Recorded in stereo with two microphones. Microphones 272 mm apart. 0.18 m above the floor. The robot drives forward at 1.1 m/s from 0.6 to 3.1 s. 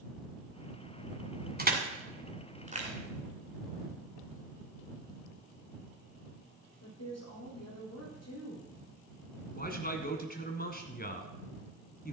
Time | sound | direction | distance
1.6 | crushing | 35° right (ahead or behind) | 1.5 m
6.8 | a woman speaking | 70° left (ahead or behind) | 6 m
9.5 | a man speaking | 35° left (ahead or behind) | 1.6 m